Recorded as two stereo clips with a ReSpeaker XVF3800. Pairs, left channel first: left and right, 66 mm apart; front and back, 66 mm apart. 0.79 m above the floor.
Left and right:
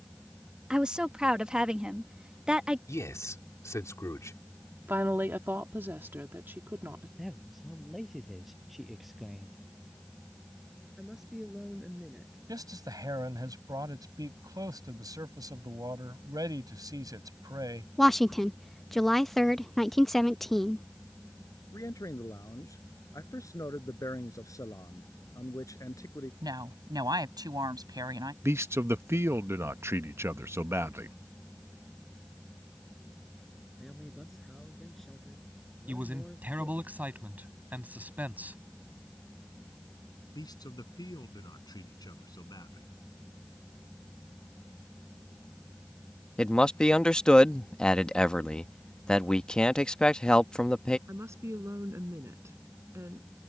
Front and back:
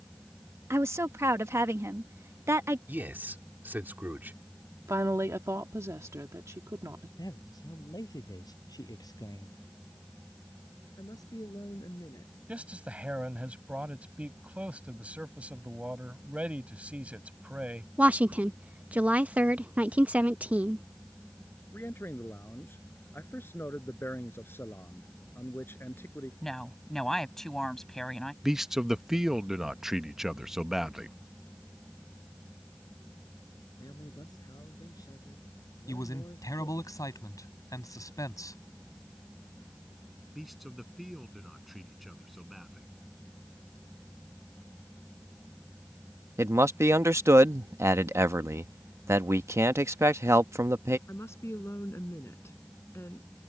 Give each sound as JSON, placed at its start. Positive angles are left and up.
{"t": 0.7, "sound": "a woman speaking", "azimuth_deg": -165}
{"t": 2.9, "sound": "a man speaking", "azimuth_deg": 125}
{"t": 4.9, "sound": "a woman speaking", "azimuth_deg": -145}
{"t": 7.2, "sound": "a man speaking", "azimuth_deg": -5}
{"t": 11.0, "sound": "a woman speaking", "azimuth_deg": -5}
{"t": 12.5, "sound": "a man speaking", "azimuth_deg": -110}
{"t": 18.0, "sound": "a woman speaking", "azimuth_deg": 170}
{"t": 21.7, "sound": "a man speaking", "azimuth_deg": 55}
{"t": 26.4, "sound": "a woman speaking", "azimuth_deg": -85}
{"t": 28.4, "sound": "a man speaking", "azimuth_deg": -100}
{"t": 33.8, "sound": "a man speaking", "azimuth_deg": 0}
{"t": 35.9, "sound": "a man speaking", "azimuth_deg": -25}
{"t": 40.3, "sound": "a man speaking", "azimuth_deg": 95}
{"t": 46.4, "sound": "a man speaking", "azimuth_deg": 160}
{"t": 51.1, "sound": "a woman speaking", "azimuth_deg": -45}